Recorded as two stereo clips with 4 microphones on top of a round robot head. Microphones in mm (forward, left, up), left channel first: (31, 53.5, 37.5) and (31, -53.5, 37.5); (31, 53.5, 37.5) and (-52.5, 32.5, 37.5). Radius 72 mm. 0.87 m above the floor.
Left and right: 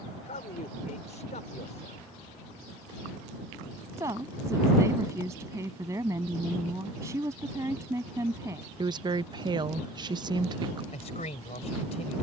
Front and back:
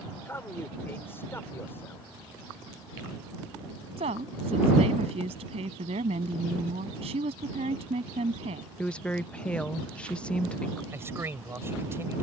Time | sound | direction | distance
0.2 | a man speaking | 75° left | ?
4.0 | a woman speaking | 160° right | ?
8.8 | a woman speaking | 60° right | ?
10.9 | a man speaking | 130° left | ?